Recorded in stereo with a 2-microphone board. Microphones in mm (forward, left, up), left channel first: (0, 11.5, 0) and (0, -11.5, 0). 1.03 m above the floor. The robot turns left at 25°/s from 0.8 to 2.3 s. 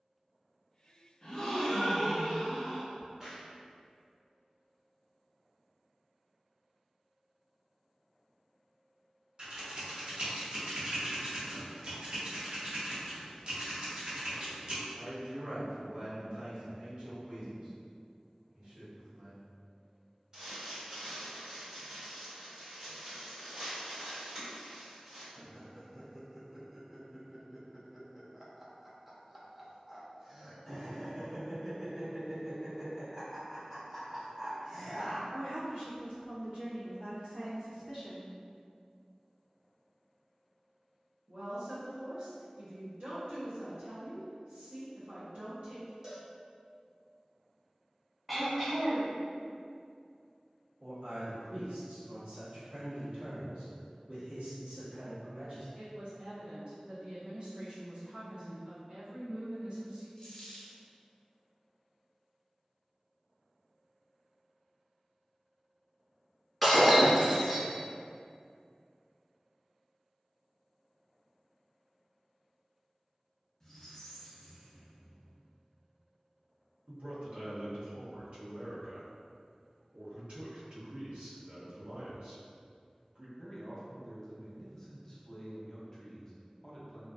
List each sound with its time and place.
1.2 s a gasp: 30° left (ahead or behind), 0.7 m; by 2.9 s 15° left (ahead or behind), 0.7 m
3.0 s a crack: 20° right (ahead or behind), 0.7 m
9.4 s scissors: 40° right (ahead or behind), 0.6 m
14.9 s a man speaking: 50° right (ahead or behind), 1.3 m
20.3 s crumpling: 30° right (ahead or behind), 1.3 m
25.3 s laughter: 15° right (ahead or behind), 0.6 m
30.6 s laughter: 20° right (ahead or behind), 1.1 m
35.3 s a woman speaking: 75° right (ahead or behind), 1.5 m
41.3 s a woman speaking: 70° right (ahead or behind), 0.6 m
46.0 s a cowbell: 25° right (ahead or behind), 0.7 m
48.3 s throat clearing: 5° right (ahead or behind), 0.7 m
50.8 s a man speaking: 55° right (ahead or behind), 1.1 m
55.8 s a woman speaking: 45° right (ahead or behind), 0.9 m
60.2 s a dropped coin: 25° left (ahead or behind), 0.7 m
66.6 s breaking glass: 5° right (ahead or behind), 1.2 m
73.6 s a squeak: 20° left (ahead or behind), 0.6 m
76.9 s a man speaking: 55° right (ahead or behind), 0.8 m
83.4 s a man speaking: 15° left (ahead or behind), 0.6 m